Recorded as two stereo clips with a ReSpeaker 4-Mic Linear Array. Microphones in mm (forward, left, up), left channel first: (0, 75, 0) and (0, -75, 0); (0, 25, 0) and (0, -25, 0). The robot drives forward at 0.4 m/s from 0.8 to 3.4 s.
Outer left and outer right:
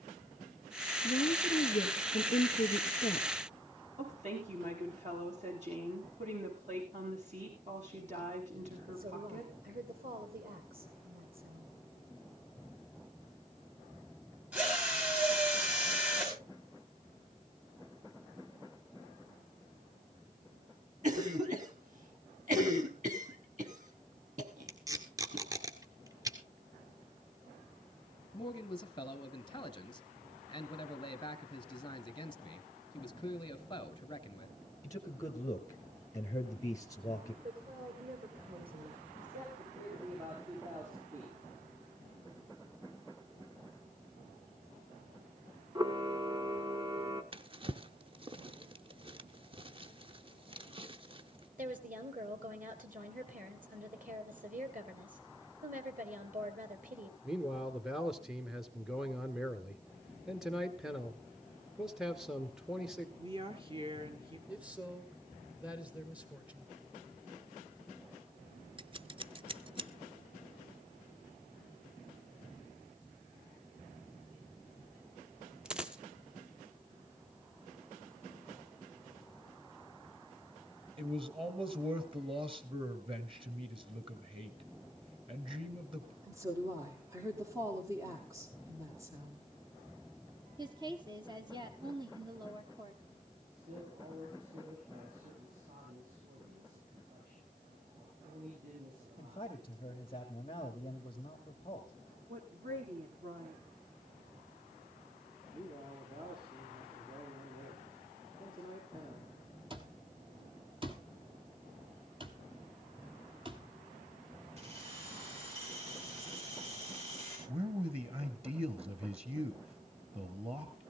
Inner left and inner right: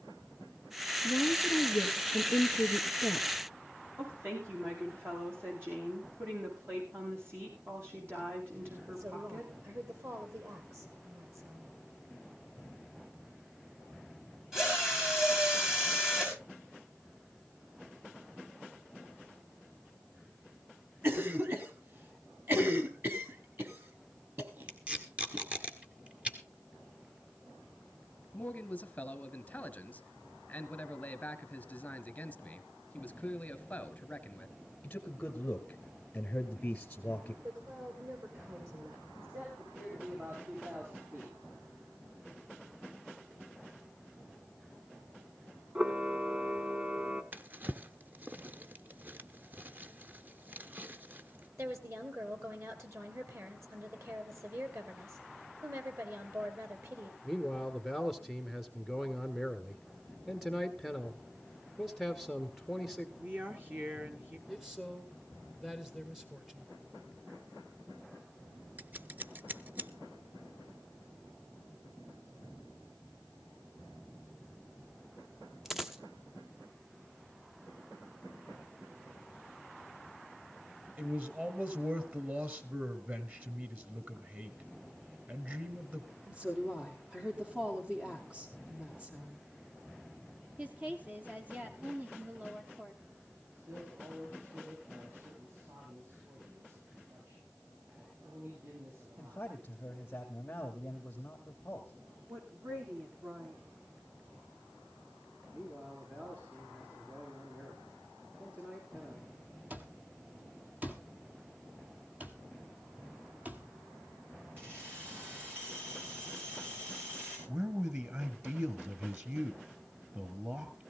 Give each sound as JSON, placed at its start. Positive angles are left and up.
{"t": 1.0, "sound": "a woman speaking", "side_deg": 50, "distance_m": 2.5}
{"t": 4.0, "sound": "a woman speaking", "side_deg": -50, "distance_m": 7.5}
{"t": 8.8, "sound": "a woman speaking", "side_deg": -75, "distance_m": 4.5}
{"t": 14.5, "sound": "a drill", "side_deg": -10, "distance_m": 6.5}
{"t": 21.0, "sound": "a cough", "side_deg": -55, "distance_m": 3.0}
{"t": 24.7, "sound": "tape being pulled", "side_deg": -25, "distance_m": 1.7}
{"t": 28.3, "sound": "a man speaking", "side_deg": 30, "distance_m": 1.2}
{"t": 34.8, "sound": "a man speaking", "side_deg": 20, "distance_m": 1.9}
{"t": 37.4, "sound": "a woman speaking", "side_deg": -75, "distance_m": 6.0}
{"t": 39.2, "sound": "a man speaking", "side_deg": -55, "distance_m": 6.0}
{"t": 45.8, "sound": "a camera shutter", "side_deg": -30, "distance_m": 0.8}
{"t": 47.3, "sound": "a drawer", "side_deg": -35, "distance_m": 0.8}
{"t": 51.6, "sound": "a woman speaking", "side_deg": -65, "distance_m": 3.0}
{"t": 57.2, "sound": "a man speaking", "side_deg": -5, "distance_m": 1.7}
{"t": 63.2, "sound": "a woman speaking", "side_deg": -35, "distance_m": 1.9}
{"t": 64.5, "sound": "a man speaking", "side_deg": -10, "distance_m": 1.8}
{"t": 68.8, "sound": "scissors", "side_deg": -35, "distance_m": 0.6}
{"t": 75.7, "sound": "a dropped coin", "side_deg": -5, "distance_m": 0.9}
{"t": 81.0, "sound": "a man speaking", "side_deg": -35, "distance_m": 1.9}
{"t": 86.2, "sound": "a woman speaking", "side_deg": -20, "distance_m": 4.0}
{"t": 90.6, "sound": "a woman speaking", "side_deg": -30, "distance_m": 2.5}
{"t": 93.5, "sound": "a man speaking", "side_deg": -75, "distance_m": 7.5}
{"t": 99.2, "sound": "a man speaking", "side_deg": 30, "distance_m": 2.5}
{"t": 102.3, "sound": "a woman speaking", "side_deg": -55, "distance_m": 4.5}
{"t": 105.5, "sound": "a man speaking", "side_deg": -35, "distance_m": 8.0}
{"t": 109.7, "sound": "an alarm clock", "side_deg": -35, "distance_m": 1.6}
{"t": 114.6, "sound": "keys jangling", "side_deg": -45, "distance_m": 7.0}
{"t": 117.5, "sound": "a man speaking", "side_deg": -40, "distance_m": 1.6}